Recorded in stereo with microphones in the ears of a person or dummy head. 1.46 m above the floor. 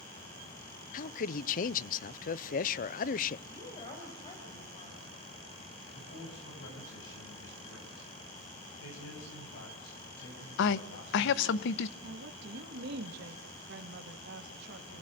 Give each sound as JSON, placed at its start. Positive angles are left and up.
{"t": 0.9, "sound": "a man speaking", "side_deg": 50, "distance_m": 0.8}
{"t": 3.5, "sound": "a woman speaking", "side_deg": 35, "distance_m": 6.5}
{"t": 5.9, "sound": "a man speaking", "side_deg": 75, "distance_m": 9.5}
{"t": 10.6, "sound": "a woman speaking", "side_deg": 60, "distance_m": 0.8}
{"t": 12.0, "sound": "a woman speaking", "side_deg": -60, "distance_m": 3.0}